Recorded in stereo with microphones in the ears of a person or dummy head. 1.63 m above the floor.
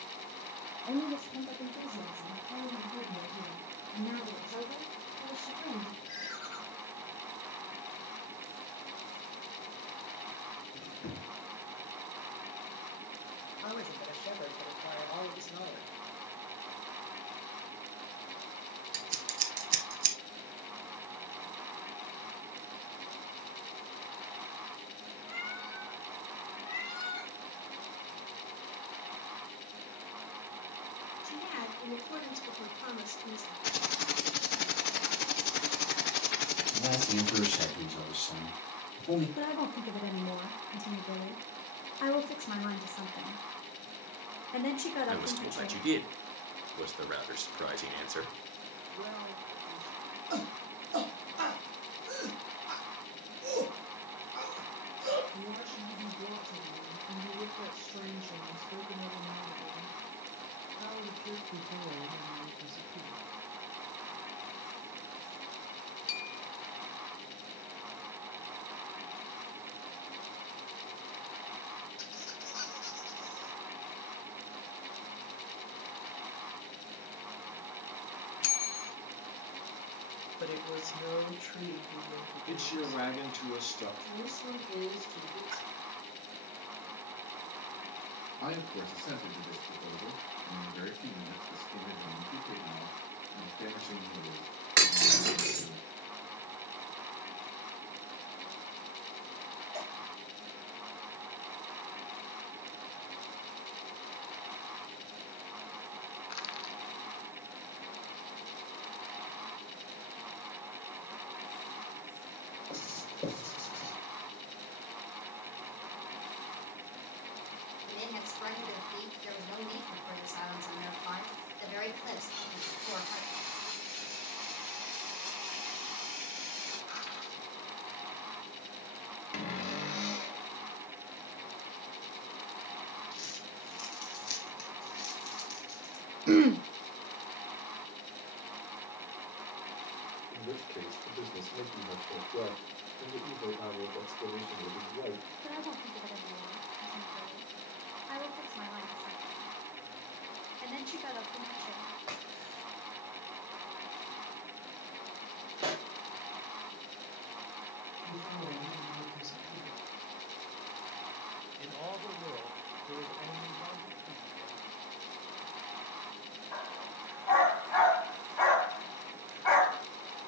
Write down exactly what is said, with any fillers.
Only the stand-up enthusiasm carried my hope near here, and now that it's over, I was chagrined. How is it that a shepherd could acquire all of this knowledge? In accordance with her promise to Miss That's the Emperor's head, he's always son. If only... But I won't think of it anymore, continued Lily. I will fix my mind to something. And then she got up. I was told that you did, was the rather surprising answer. Well, but since you... Oh, oh, ah, uh, oh, oh. Why should you be brought to them and be looked at strangely and spoken of inaudibly? How it appeared before when I disappeared. But it was no tree he made to do. Hitch your wagon to a stop. Jerusalem is to be. I, of course, assented to this proposal, and in a very few minutes the skin had been neatly taken off, and the famishing natives too. Sprung to their feet, there was no need for further silence on their part. The very cliffs echoed with poor heartbeat. In which case, the business might be much more quiet, and the evil hour of explanation that is ripe. But I won't think of it anymore, continued Lily. I will fix my mind to something. And then she got up from her chair. She followed when I disappeared. In all the world, there is only one kingdom.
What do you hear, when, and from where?
0.9 s a woman speaking: 10° left (ahead or behind), 0.8 m; by 5.9 s 30° left (ahead or behind), 5.5 m
6.0 s a ringtone: 25° left (ahead or behind), 6 m
10.7 s a squeak: 70° left (ahead or behind), 3 m
13.6 s a man speaking: 55° left (ahead or behind), 1.6 m
18.9 s scissors: 45° right (ahead or behind), 1.2 m
25.3 s a cat meowing: 25° left (ahead or behind), 2.5 m
31.2 s a woman speaking: 70° left (ahead or behind), 1.9 m
33.6 s typing on a keyboard: 65° left (ahead or behind), 0.8 m
36.7 s a man speaking: 40° left (ahead or behind), 4 m
39.4 s a woman speaking: 55° left (ahead or behind), 0.7 m
45.1 s a man speaking: 75° right (ahead or behind), 1.0 m
48.9 s a woman speaking: 85° right, 0.9 m
50.3 s a shout: 80° right, 1.7 m
55.3 s a woman speaking: 40° right (ahead or behind), 1.3 m
61.5 s a woman speaking: 55° right (ahead or behind), 0.6 m
66.1 s a bell: 50° left (ahead or behind), 0.7 m
72.0 s a squeak: 65° left (ahead or behind), 1.8 m
78.4 s a bell: 80° left, 0.8 m
80.4 s a woman speaking: 75° left (ahead or behind), 1.1 m
82.5 s a man speaking: 45° left (ahead or behind), 3 m
84.0 s a woman speaking: 50° left (ahead or behind), 4 m
85.5 s a splash: 40° right (ahead or behind), 4 m
88.4 s a man speaking: 30° left (ahead or behind), 5.5 m
94.8 s breaking glass: 65° right (ahead or behind), 4 m
99.7 s dripping: 40° right (ahead or behind), 2.5 m
106.3 s crushing: 35° left (ahead or behind), 0.7 m
112.7 s writing: 15° left (ahead or behind), 3.5 m
117.9 s a woman speaking: 20° left (ahead or behind), 4 m
122.3 s a blender: 15° left (ahead or behind), 4 m
126.9 s crushing: 35° left (ahead or behind), 5.5 m
129.3 s a cupboard door: 40° left (ahead or behind), 1.2 m
133.1 s crumpling: 25° left (ahead or behind), 3 m
136.3 s throat clearing: 55° right (ahead or behind), 0.5 m
140.3 s a man speaking: 20° left (ahead or behind), 5 m
145.4 s a woman speaking: 10° right (ahead or behind), 1.2 m
152.1 s a crack: 15° right (ahead or behind), 3 m
155.6 s a pop: 35° right (ahead or behind), 1.3 m
158.0 s a woman speaking: 50° left (ahead or behind), 6 m
161.6 s a man speaking: 5° right (ahead or behind), 0.8 m
166.5 s a dog barking: 20° left (ahead or behind), 4.5 m